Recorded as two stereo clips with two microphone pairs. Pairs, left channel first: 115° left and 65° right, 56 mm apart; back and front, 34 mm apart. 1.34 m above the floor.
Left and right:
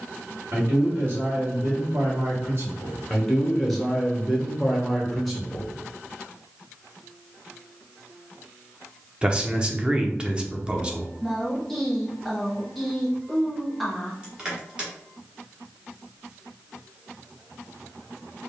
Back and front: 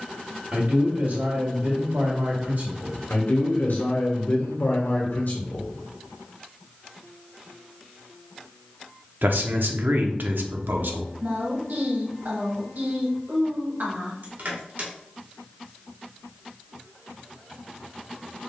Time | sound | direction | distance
0.5 | a man speaking | 20° right | 1.9 m
3.1 | a man speaking | 160° right | 1.4 m
9.2 | a man speaking | 5° left | 0.8 m
11.2 | a woman speaking | 25° left | 1.3 m
14.2 | crushing | 5° left | 1.7 m